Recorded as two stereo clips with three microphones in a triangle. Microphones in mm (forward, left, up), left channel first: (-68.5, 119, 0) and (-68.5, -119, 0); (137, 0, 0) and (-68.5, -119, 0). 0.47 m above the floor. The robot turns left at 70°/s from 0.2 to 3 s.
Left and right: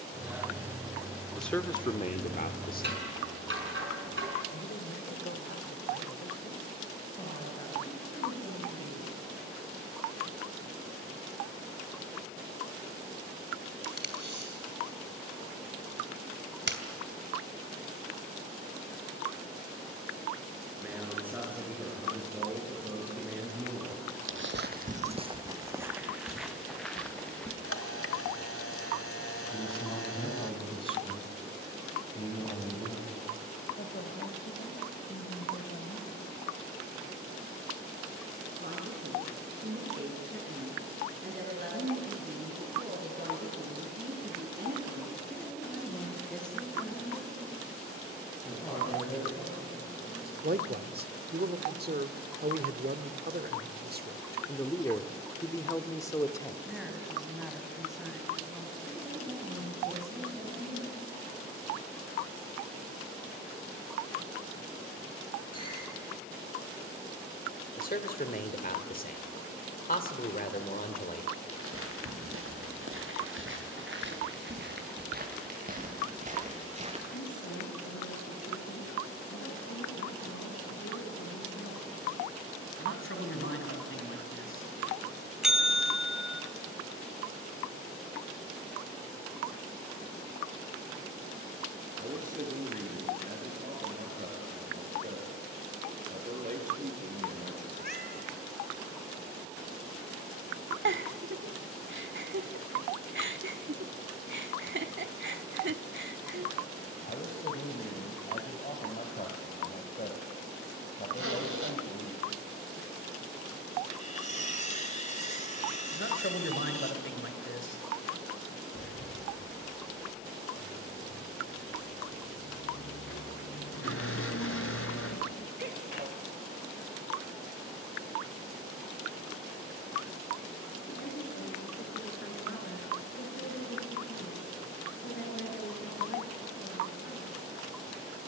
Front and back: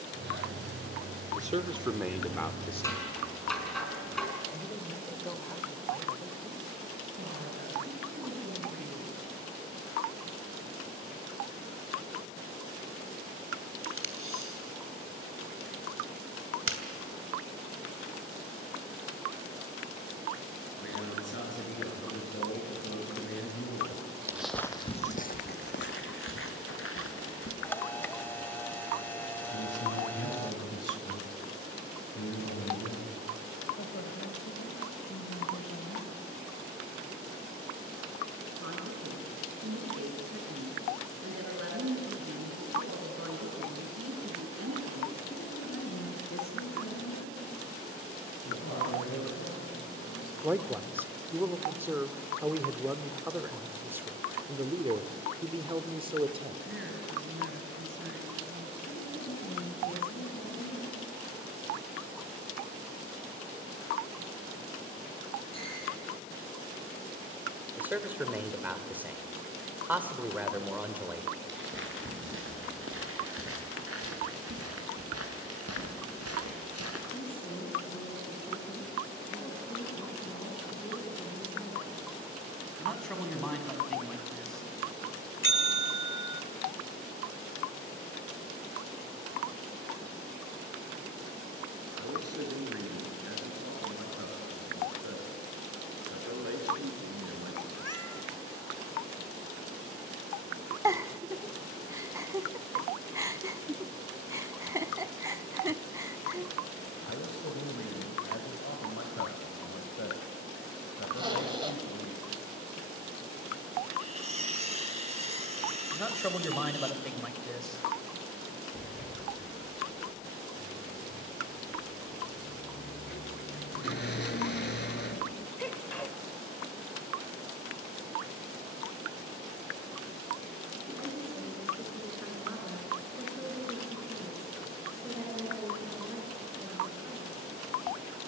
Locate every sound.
1.4 s a man speaking: straight behind, 1.0 m; by 3.8 s 65° left, 1.0 m
2.8 s scissors: 45° right, 4.5 m; by 4.3 s 60° right, 4.5 m
4.5 s a man speaking: 105° left, 1.7 m
7.1 s a woman speaking: 160° left, 8 m
13.8 s tape being pulled: 130° right, 2.5 m
20.8 s a man speaking: 10° right, 6.5 m
24.3 s footsteps: 70° right, 1.2 m; by 27.5 s 5° left, 4 m
27.6 s a camera shutter: 110° left, 1.1 m
29.5 s a man speaking: 25° left, 3.5 m
33.8 s a woman speaking: 50° left, 2 m
38.6 s a woman speaking: 140° right, 4.5 m
45.3 s a woman speaking: 5° left, 6.5 m
48.4 s a man speaking: 15° left, 10 m
50.4 s a man speaking: 75° right, 1.1 m
54.5 s a man speaking: 160° left, 1.0 m
56.7 s a woman speaking: straight behind, 4.5 m
58.9 s a woman speaking: 5° right, 9 m
65.5 s a clink: 95° left, 8 m
67.8 s a man speaking: 130° left, 1.7 m
71.5 s footsteps: 110° right, 4.5 m; by 77.0 s 155° right, 4.5 m
77.1 s a woman speaking: 95° left, 5.5 m
82.8 s a man speaking: 115° left, 3.5 m
85.4 s a bell: straight ahead, 1.7 m
92.0 s a man speaking: 145° right, 6 m
97.7 s a cat meowing: 140° right, 1.1 m
100.8 s a giggle: 75° right, 0.5 m
107.0 s a man speaking: 40° left, 2 m
111.1 s a zipper: 80° right, 3 m
113.9 s cutlery clinking: 150° left, 2 m
115.9 s a man speaking: 115° left, 2.5 m
118.8 s a sliding door: 70° left, 1.3 m
125.6 s a sneeze: 55° right, 1.6 m
130.9 s a woman speaking: 130° left, 6.5 m